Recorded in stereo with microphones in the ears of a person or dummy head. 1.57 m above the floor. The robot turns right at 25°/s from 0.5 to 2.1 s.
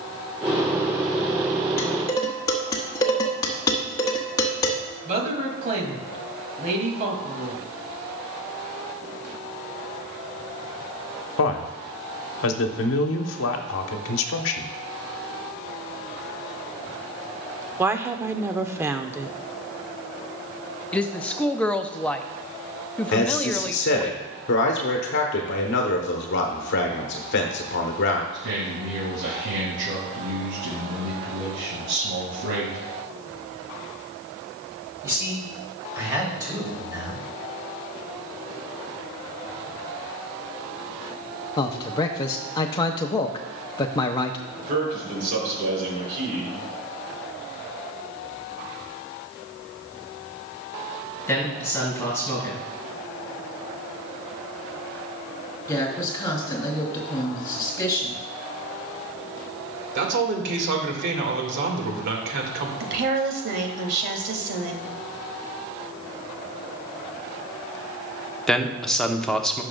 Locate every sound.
1.8 s dishes clattering: 20° left (ahead or behind), 1.2 m; by 4.8 s 25° left (ahead or behind), 1.2 m
5.0 s a woman speaking: 45° right (ahead or behind), 2.5 m
11.4 s a man speaking: 75° left (ahead or behind), 1.0 m
17.8 s a woman speaking: 15° right (ahead or behind), 0.7 m
20.9 s a woman speaking: 10° left (ahead or behind), 0.6 m
23.1 s a man speaking: 65° left (ahead or behind), 1.0 m
28.3 s a man speaking: 65° right (ahead or behind), 2.5 m
35.0 s a man speaking: 15° right (ahead or behind), 3 m
41.6 s a man speaking: 25° left (ahead or behind), 0.7 m
44.6 s a man speaking: 45° right (ahead or behind), 5 m
51.3 s a man speaking: 15° left (ahead or behind), 5 m
55.7 s a woman speaking: 20° left (ahead or behind), 3 m
60.0 s a man speaking: 60° right (ahead or behind), 1.9 m
62.8 s a woman speaking: 65° right (ahead or behind), 2 m
68.5 s a man speaking: 5° left (ahead or behind), 0.9 m